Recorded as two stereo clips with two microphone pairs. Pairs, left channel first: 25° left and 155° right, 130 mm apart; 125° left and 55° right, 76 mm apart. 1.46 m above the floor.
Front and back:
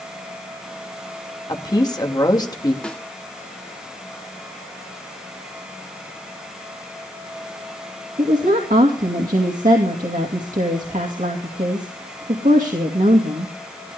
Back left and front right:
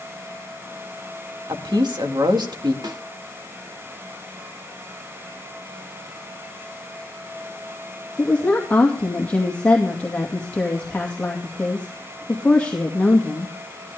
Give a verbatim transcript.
A piece of roast beef. It was not often that Jimmy said much of that mysterious past life of his before she had known him.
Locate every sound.
1.5 s a woman speaking: 35° right, 2.5 m
2.8 s a snare drum: 60° right, 1.8 m
8.2 s a woman speaking: 160° right, 2 m